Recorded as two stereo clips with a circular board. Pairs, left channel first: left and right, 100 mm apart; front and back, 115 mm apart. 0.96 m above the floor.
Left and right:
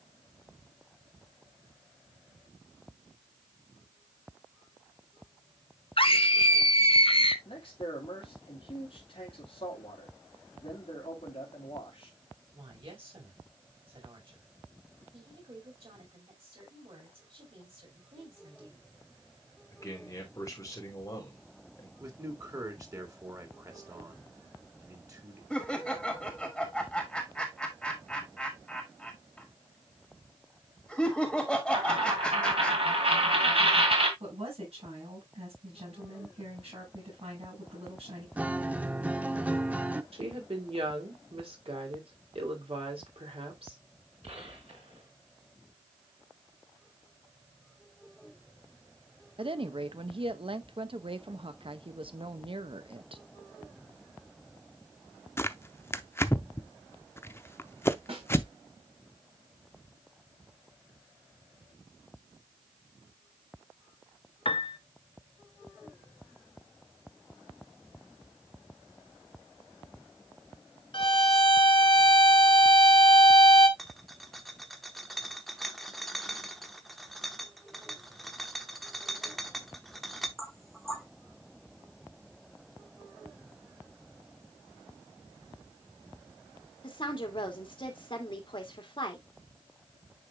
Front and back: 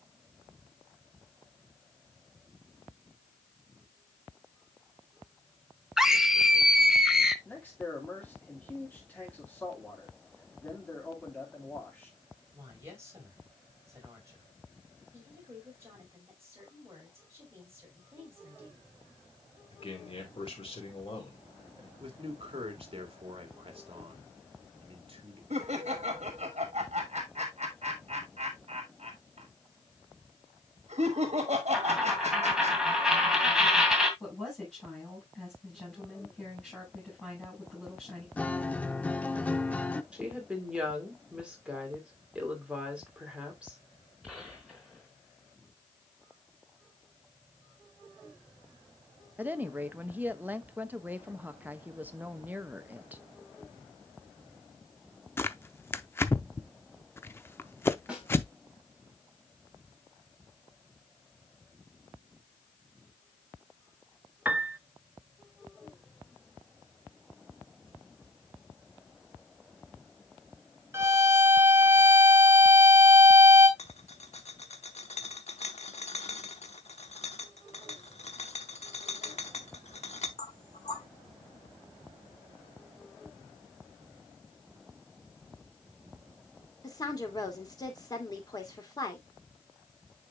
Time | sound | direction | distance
6.0 | a scream | 95° left | 0.9 m
7.5 | a man speaking | 75° left | 2.5 m
12.5 | a woman speaking | 115° right | 4.5 m
15.1 | a woman speaking | 115° right | 5 m
19.7 | a man speaking | 35° left | 3 m
22.0 | a man speaking | 145° right | 1.9 m
25.5 | laughter | 175° left | 1.3 m
31.7 | a dropped coin | 95° right | 2.5 m
34.2 | a woman speaking | 85° right | 5.5 m
38.4 | a guitar | 50° right | 0.5 m
40.1 | a woman speaking | 100° right | 3 m
44.2 | a gunshot | 100° right | 6.5 m
49.4 | a woman speaking | 105° right | 0.7 m
55.4 | tearing paper | 50° left | 0.5 m
58.1 | a snare drum | 100° right | 3 m
64.5 | a piano | 105° left | 0.6 m
70.9 | a violin | 110° left | 1.3 m
73.8 | a rattle | straight ahead | 1.0 m
80.4 | knocking | 5° left | 2.5 m
86.8 | a woman speaking | 55° left | 2.5 m